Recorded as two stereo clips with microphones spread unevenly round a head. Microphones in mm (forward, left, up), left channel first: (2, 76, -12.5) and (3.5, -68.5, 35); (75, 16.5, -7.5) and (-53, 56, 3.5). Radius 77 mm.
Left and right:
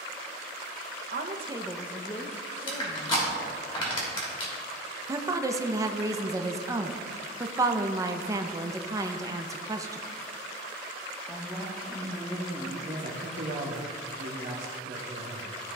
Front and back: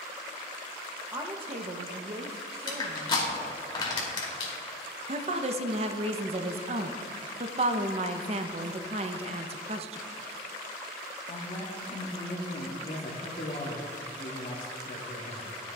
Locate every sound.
1.1 s a woman speaking: 120° right, 0.7 m; by 3.6 s 110° left, 2 m
2.7 s crushing: 35° left, 2.5 m
5.1 s a woman speaking: 170° right, 0.5 m
11.3 s a woman speaking: 10° left, 1.2 m
12.8 s a man speaking: 45° right, 1.5 m